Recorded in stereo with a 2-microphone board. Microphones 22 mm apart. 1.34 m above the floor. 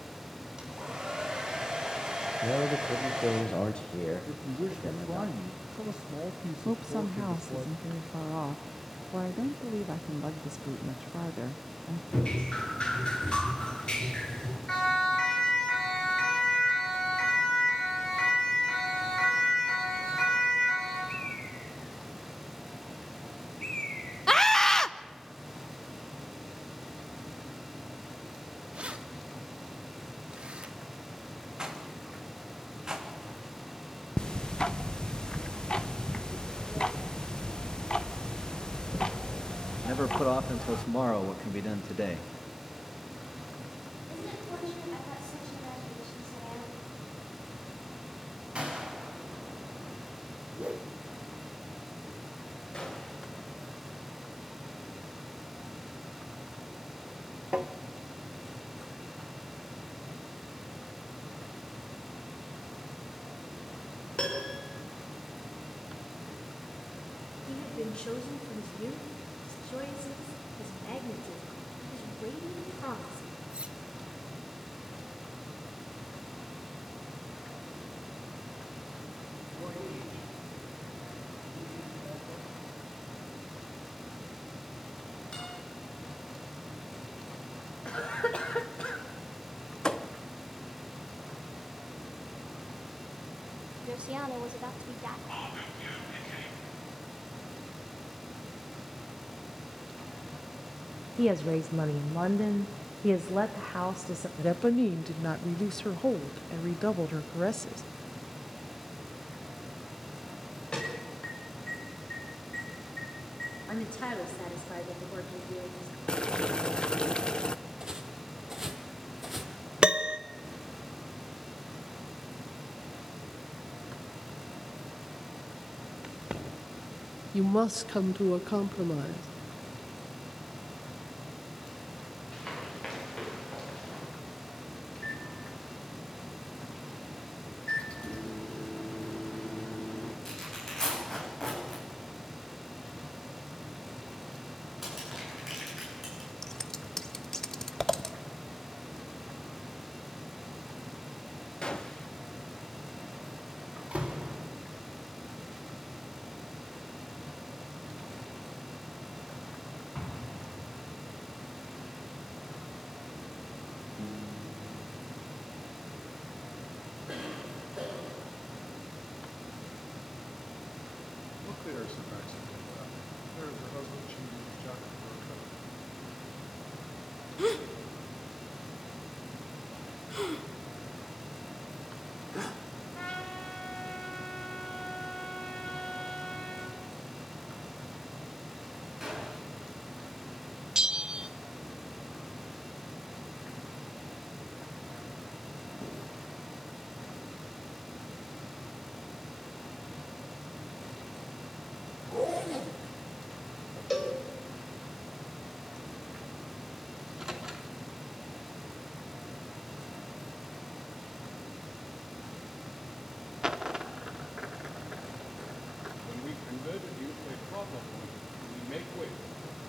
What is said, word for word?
No, the hidden things aren't here. If you wish to try me, pull a small piece of Hope some house isn't very far off, for I don't believe I can lug this boot much farther. Never put off until tomorrow what can be done today. Isn't it fortunate I've got such an imagination, Sam? You have been chosen for his youth, choices, his magnetism, his radiant promise. Luciano was about to be died. He has raised money in London. He has let the house decide. But Eponine did not release her hold and redoubled her caresses. I'm entirely satisfied with the work you did. You must come to a compromise. There's some accident with that. There's her husband changing his jacket for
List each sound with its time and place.
0.6 s a hair dryer: 35° right (ahead or behind), 4 m
2.4 s a man speaking: 55° left (ahead or behind), 1.0 m
4.3 s a man speaking: 40° right (ahead or behind), 0.7 m
6.7 s a woman speaking: 25° right (ahead or behind), 0.5 m
12.1 s dripping: 50° left (ahead or behind), 5 m
14.7 s a siren: 40° left (ahead or behind), 9 m; by 21.0 s 35° left (ahead or behind), 12.5 m
21.1 s a bird: 55° left (ahead or behind), 3.5 m
24.3 s a scream: 25° left (ahead or behind), 0.8 m
28.7 s keys jangling: 70° right (ahead or behind), 1.7 m
31.6 s a rattle: 30° right (ahead or behind), 3 m
34.2 s ticking: 40° left (ahead or behind), 0.8 m
39.9 s a man speaking: 25° left (ahead or behind), 1.3 m
44.1 s a woman speaking: 35° left (ahead or behind), 8.5 m
48.5 s a gunshot: 55° right (ahead or behind), 7 m
50.6 s a whoosh: 80° right, 0.7 m
52.7 s a gunshot: 50° left (ahead or behind), 4 m
57.5 s tapping: 55° right (ahead or behind), 1.2 m
64.2 s a piano: 55° left (ahead or behind), 5 m
67.5 s a woman speaking: 70° left (ahead or behind), 3 m
73.5 s cutlery clinking: 65° right (ahead or behind), 0.9 m
79.5 s a man speaking: 75° right (ahead or behind), 5.5 m
85.3 s a guitar: 40° left (ahead or behind), 10 m
87.8 s a cough: 65° left (ahead or behind), 2.5 m
89.8 s a thud: 40° left (ahead or behind), 0.9 m
93.9 s a woman speaking: 65° right (ahead or behind), 1.1 m
95.3 s whispering: 30° left (ahead or behind), 5.5 m
101.2 s a woman speaking: 15° right (ahead or behind), 0.7 m
104.4 s a woman speaking: 15° left (ahead or behind), 0.6 m
110.7 s an alarm: 45° left (ahead or behind), 7.5 m
113.7 s a woman speaking: 70° left (ahead or behind), 3.5 m
116.1 s boiling: 45° left (ahead or behind), 0.6 m
117.8 s footsteps: 35° right (ahead or behind), 1.8 m; by 119.5 s 5° right (ahead or behind), 2 m
119.8 s a piano: 55° right (ahead or behind), 0.7 m
126.0 s a crack: 45° right (ahead or behind), 2.5 m
127.3 s a woman speaking: 10° right (ahead or behind), 0.6 m
132.3 s running footsteps: 20° left (ahead or behind), 8 m; by 134.1 s 35° left (ahead or behind), 9.5 m
134.9 s a microwave: 60° left (ahead or behind), 2 m
140.2 s tearing paper: 20° left (ahead or behind), 9.5 m
144.8 s crushing: 5° right (ahead or behind), 10 m
146.4 s scissors: 25° left (ahead or behind), 0.8 m
151.6 s a gunshot: 45° left (ahead or behind), 0.8 m
153.8 s a door slam: 80° right, 3.5 m
159.9 s an explosion: 25° left (ahead or behind), 2.5 m
164.0 s a piano: 35° right (ahead or behind), 1.2 m
167.1 s a cough: 35° right (ahead or behind), 6.5 m
171.4 s a man speaking: 75° left (ahead or behind), 2 m
177.4 s a gasp: 10° left (ahead or behind), 1.7 m
182.9 s a trumpet: 70° left (ahead or behind), 3.5 m
189.0 s a gunshot: 15° right (ahead or behind), 7 m
190.8 s a bell: 35° right (ahead or behind), 0.6 m
195.8 s writing: 55° left (ahead or behind), 5.5 m
202.1 s a zipper: 10° left (ahead or behind), 2.5 m
203.9 s a cowbell: 5° left (ahead or behind), 4.5 m
207.0 s a microwave: 25° right (ahead or behind), 2.5 m
213.4 s a dropped coin: 30° right (ahead or behind), 0.9 m
216.1 s a man speaking: 30° left (ahead or behind), 2.5 m